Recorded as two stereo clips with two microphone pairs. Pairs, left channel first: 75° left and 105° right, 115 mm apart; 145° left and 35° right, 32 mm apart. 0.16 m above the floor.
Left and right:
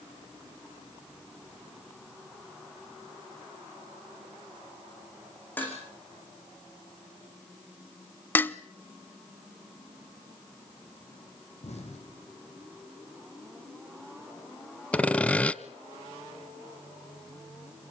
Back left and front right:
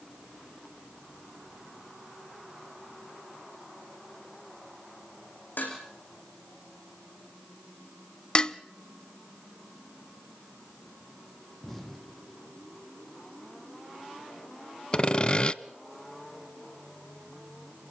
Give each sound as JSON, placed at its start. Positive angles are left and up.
{"t": 5.6, "sound": "dishes clattering", "azimuth_deg": 150, "distance_m": 6.5}
{"t": 8.3, "sound": "dishes clattering", "azimuth_deg": 125, "distance_m": 0.8}
{"t": 11.6, "sound": "an explosion", "azimuth_deg": 60, "distance_m": 5.0}
{"t": 14.9, "sound": "sawing", "azimuth_deg": 145, "distance_m": 0.7}